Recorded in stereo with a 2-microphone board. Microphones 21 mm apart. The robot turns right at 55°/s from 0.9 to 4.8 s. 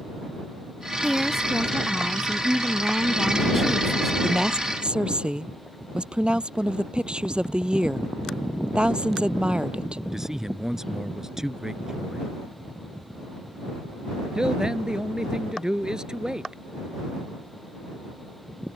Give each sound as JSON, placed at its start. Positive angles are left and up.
{"t": 1.0, "sound": "a woman speaking", "azimuth_deg": -165}
{"t": 4.2, "sound": "a woman speaking", "azimuth_deg": -155}
{"t": 10.1, "sound": "a man speaking", "side_deg": -25}
{"t": 14.3, "sound": "a man speaking", "side_deg": -40}